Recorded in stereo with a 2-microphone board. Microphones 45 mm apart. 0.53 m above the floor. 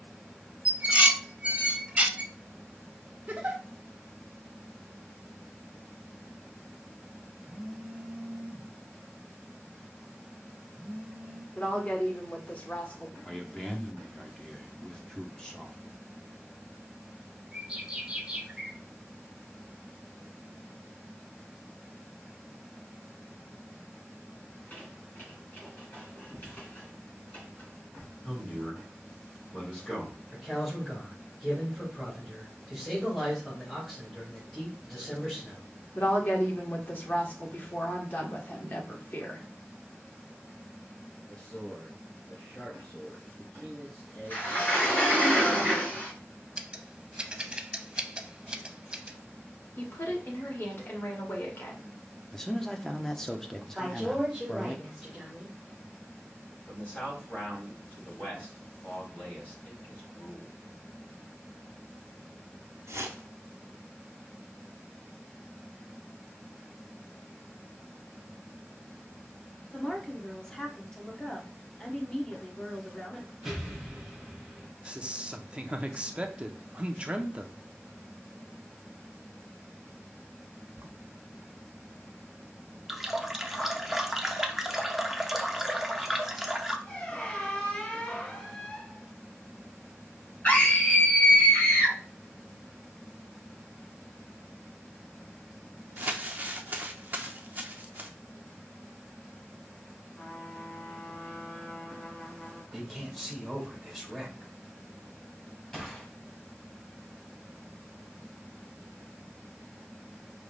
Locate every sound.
0.7 s dishes clattering: 30° right (ahead or behind), 0.8 m
3.3 s a giggle: 35° right (ahead or behind), 1.1 m
7.4 s a phone buzzing: 15° right (ahead or behind), 1.2 m
11.6 s a woman speaking: 30° left (ahead or behind), 1.3 m
13.2 s a man speaking: 15° left (ahead or behind), 1.0 m
17.5 s a bird: 20° right (ahead or behind), 2 m
24.5 s a squeak: 40° left (ahead or behind), 3 m
28.2 s a man speaking: 10° left (ahead or behind), 3 m
30.3 s a man speaking: 5° left (ahead or behind), 3 m
36.0 s a woman speaking: 40° left (ahead or behind), 1.2 m
41.3 s a man speaking: 25° left (ahead or behind), 1.6 m
44.3 s a sliding door: 35° left (ahead or behind), 3 m
46.6 s scissors: 20° right (ahead or behind), 0.5 m
49.8 s a woman speaking: 55° left (ahead or behind), 1.7 m
52.3 s a man speaking: 10° left (ahead or behind), 0.6 m
53.8 s a woman speaking: 5° left (ahead or behind), 2.0 m
56.7 s a man speaking: 35° left (ahead or behind), 3.5 m
62.9 s a whoosh: 70° right (ahead or behind), 1.3 m
69.7 s a woman speaking: 15° left (ahead or behind), 1.3 m
73.5 s an explosion: 5° right (ahead or behind), 3.5 m
74.8 s a man speaking: 25° right (ahead or behind), 0.6 m
80.8 s writing: 60° right (ahead or behind), 0.9 m
82.9 s a running tap: 5° right (ahead or behind), 0.6 m
86.9 s a squeak: 25° left (ahead or behind), 1.5 m
90.4 s a scream: 35° left (ahead or behind), 3.5 m
96.0 s crumpling: 35° right (ahead or behind), 0.7 m
100.2 s a trumpet: 20° left (ahead or behind), 2.5 m
102.7 s a man speaking: centre (ahead or behind), 2.0 m
105.7 s a gunshot: 15° left (ahead or behind), 2 m